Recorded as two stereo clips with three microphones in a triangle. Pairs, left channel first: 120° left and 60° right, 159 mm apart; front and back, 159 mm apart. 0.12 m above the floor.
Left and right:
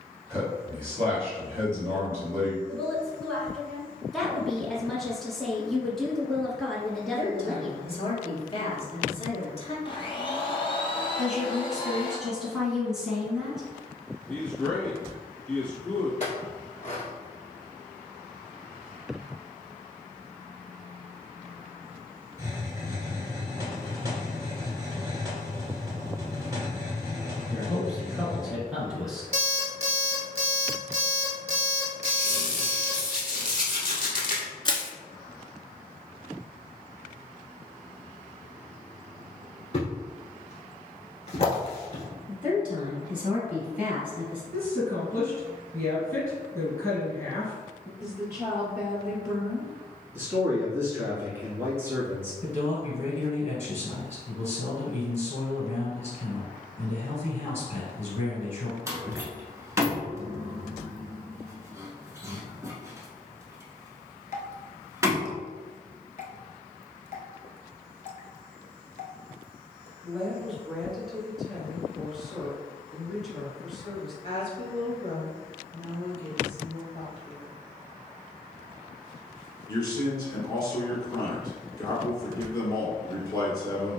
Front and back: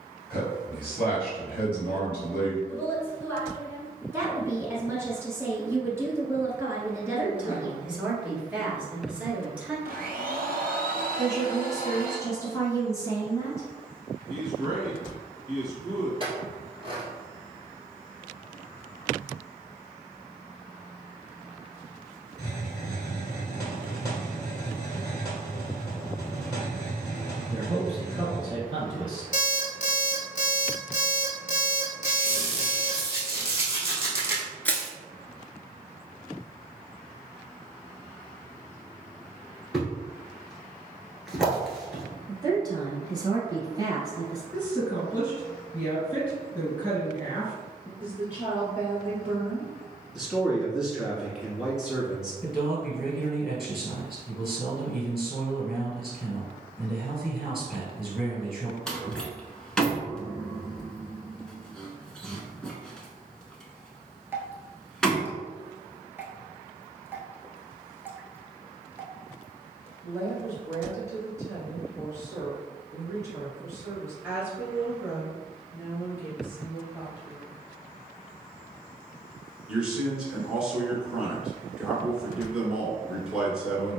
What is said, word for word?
Cut, be slashed in heads and arms and legs. Bullets flew after him. That would be as much as to say you would do the will of God when the devil told you. His heart beat fast and the sight of a ton. Does your own experience justify you in saying that? He is great. He is good. Your hopes and troubles had come to us. His heart beat fast and this... This is accomplished. The outfit, they were cut in half. Is the child badly burned? The story of this traffic and white servants... The dog be regularly exercised. He will seldom even soil around his kennel. And a healthy house pet is rarely trouble. Land was granted to the tenant or serf in return for service. As for the little brother, no one gave a single thought to him. Your sins and also your crimes, God will forgive them all, replied Saddam.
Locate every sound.
0.3 s a man speaking: 115° right, 1.8 m
2.7 s a woman speaking: 40° left, 1.2 m
4.1 s a woman speaking: 155° right, 1.0 m
7.0 s a woman speaking: 100° left, 1.4 m
9.8 s a blender: 175° left, 0.8 m
11.2 s a woman speaking: 25° left, 1.7 m
14.3 s a man speaking: 175° right, 1.1 m
16.2 s a clink: 135° left, 1.5 m
22.4 s a hiss: 40° right, 1.7 m
27.5 s a man speaking: 145° right, 1.6 m
29.3 s an alarm clock: 25° right, 0.9 m
32.0 s a squeak: 110° left, 1.4 m
34.6 s crushing: 75° left, 0.6 m
39.7 s a thud: 90° left, 1.0 m
42.3 s a woman speaking: 125° left, 1.7 m
44.5 s a woman speaking: 70° left, 1.5 m
48.0 s a woman speaking: 105° right, 1.4 m
50.1 s a man speaking: 100° right, 1.2 m
52.4 s a man speaking: 95° left, 1.7 m
58.9 s a door slam: 75° right, 0.7 m
64.3 s dripping: 110° left, 0.6 m
70.0 s a woman speaking: 150° right, 1.6 m
74.2 s a woman speaking: 110° left, 1.9 m
79.7 s a man speaking: 100° left, 1.2 m